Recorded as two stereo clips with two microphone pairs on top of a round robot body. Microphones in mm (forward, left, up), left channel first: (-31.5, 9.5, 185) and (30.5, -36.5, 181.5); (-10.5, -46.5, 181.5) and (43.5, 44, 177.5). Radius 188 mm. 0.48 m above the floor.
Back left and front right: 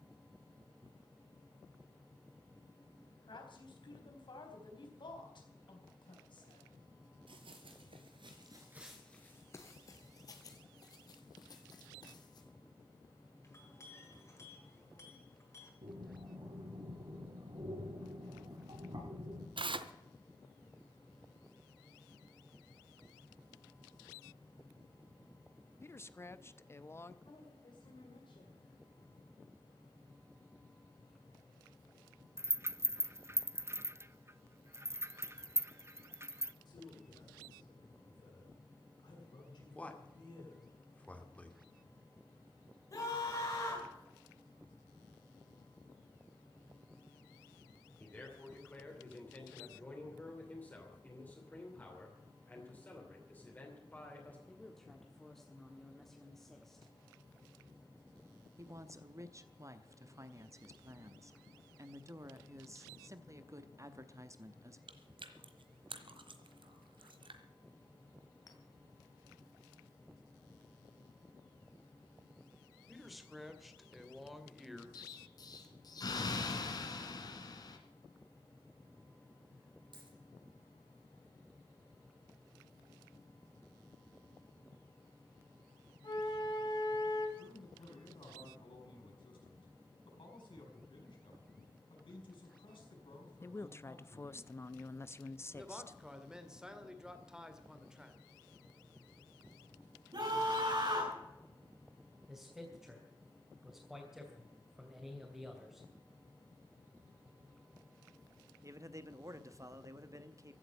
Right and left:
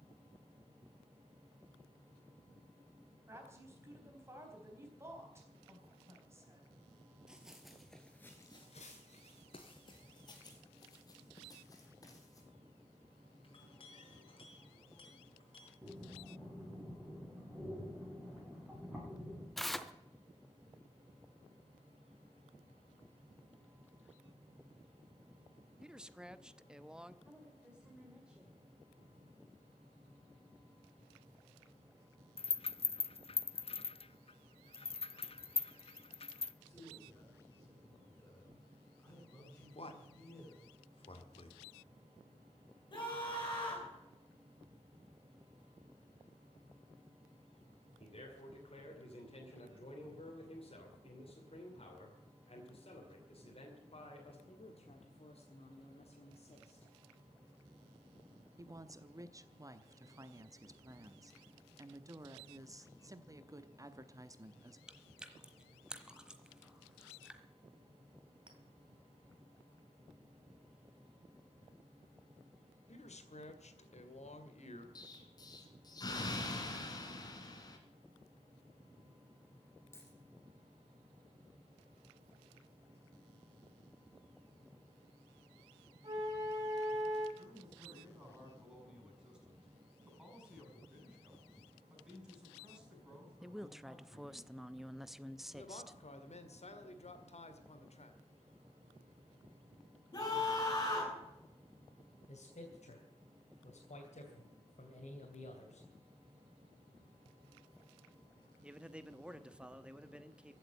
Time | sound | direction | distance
3.3 | a woman speaking | 125° left | 4 m
7.3 | running footsteps | 25° right | 0.9 m
13.4 | a clink | 165° right | 3.5 m
15.8 | breathing | 35° right | 7 m
19.6 | tearing paper | 35° right | 0.8 m
25.8 | a man speaking | 130° left | 1.1 m
27.2 | a woman speaking | 140° left | 2.5 m
32.4 | a rattle | 90° right | 0.6 m
36.6 | a man speaking | 160° left | 7 m
39.8 | a man speaking | 145° right | 2.5 m
42.9 | a scream | 175° right | 5 m
48.0 | a man speaking | 150° right | 3 m
54.5 | a woman speaking | 130° right | 1.7 m
58.6 | a woman speaking | 5° left | 1.1 m
64.9 | chewing | 25° right | 1.1 m
68.5 | a clink | 100° left | 2 m
72.9 | a man speaking | 125° right | 2 m
75.0 | an explosion | straight behind | 1.6 m
79.9 | a dropped coin | 55° right | 5 m
86.0 | a flute | 115° left | 4 m
87.4 | a man speaking | 140° left | 7 m
93.4 | a woman speaking | 135° left | 0.8 m
95.5 | a man speaking | 120° right | 2 m
100.1 | a scream | 70° right | 8 m
102.3 | a man speaking | 120° right | 3 m
108.6 | a man speaking | 15° right | 1.3 m